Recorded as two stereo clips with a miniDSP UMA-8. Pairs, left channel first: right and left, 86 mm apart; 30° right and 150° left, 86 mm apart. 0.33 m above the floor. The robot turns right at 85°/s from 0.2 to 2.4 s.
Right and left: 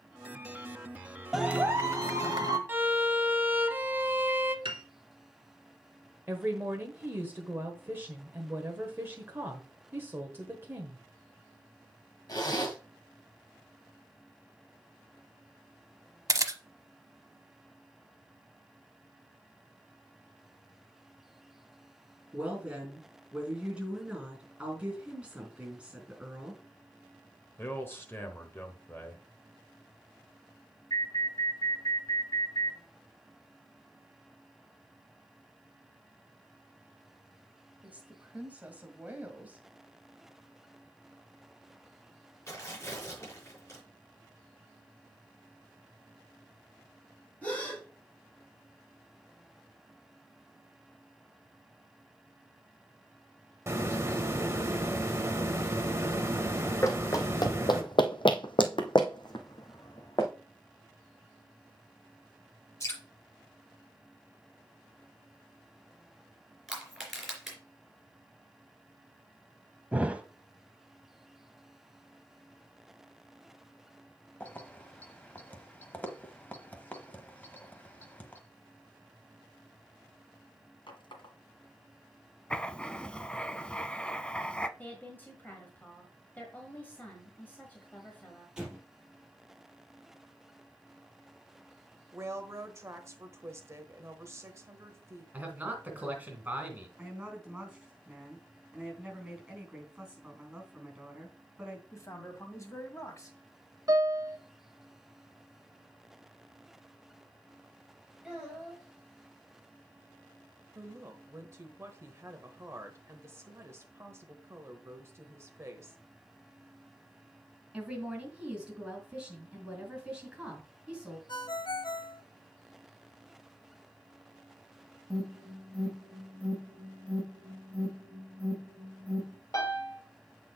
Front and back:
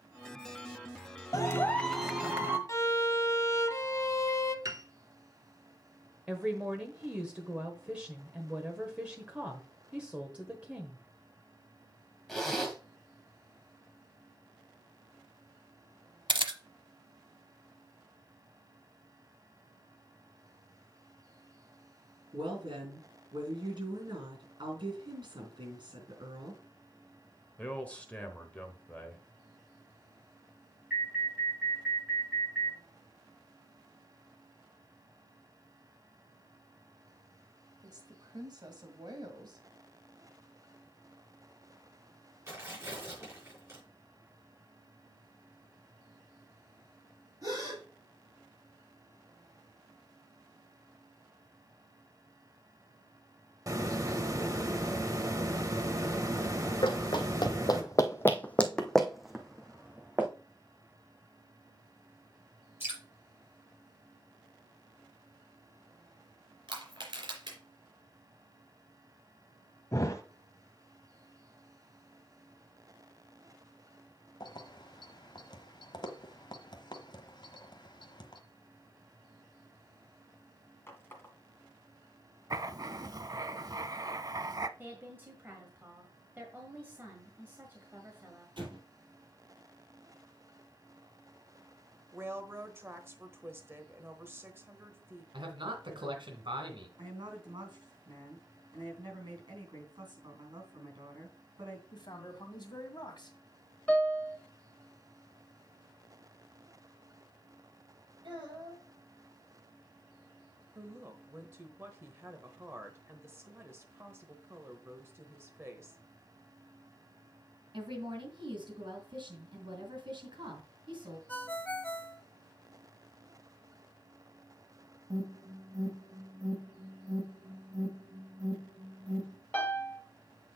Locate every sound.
1.3 s a clap: straight ahead, 1.2 m; by 2.6 s 95° left, 1.2 m
2.7 s a violin: 20° left, 0.5 m
4.7 s a piano: 105° left, 0.9 m
6.3 s a woman speaking: 90° left, 1.1 m
12.3 s a zipper: 120° right, 2.5 m
16.3 s a camera shutter: 135° left, 0.7 m
22.3 s a woman speaking: 165° left, 4 m
27.6 s a man speaking: 85° right, 1.2 m
30.9 s an alarm: 135° right, 4.5 m
37.8 s a woman speaking: 155° left, 1.7 m
42.5 s tearing paper: 150° right, 5 m
47.4 s a gasp: 165° right, 4.5 m
53.7 s a hiss: 130° left, 1.2 m
56.8 s running footsteps: 40° right, 1.1 m; by 60.3 s 140° right, 1.7 m
62.8 s dripping: 150° right, 5.5 m
66.7 s crushing: 175° left, 3.5 m
69.9 s a thud: 15° left, 0.8 m
74.4 s keys jangling: 25° right, 1.1 m
80.9 s a running tap: 95° right, 1.7 m
82.5 s writing: 170° right, 0.5 m
84.8 s a woman speaking: 155° right, 1.7 m
88.6 s an explosion: 170° left, 2.5 m
92.1 s a woman speaking: 110° left, 1.1 m
95.3 s a man speaking: 160° left, 2.5 m
97.0 s a woman speaking: 170° left, 3.5 m
101.9 s a man speaking: 45° right, 1.8 m
103.9 s a piano: 45° left, 1.4 m
108.2 s a child speaking: 175° left, 4.5 m
110.8 s a woman speaking: 115° left, 1.1 m
117.7 s a woman speaking: 165° left, 3.5 m
121.3 s a ringtone: 100° right, 0.7 m
125.1 s an alarm: 160° left, 1.8 m
129.5 s a piano: 95° right, 1.9 m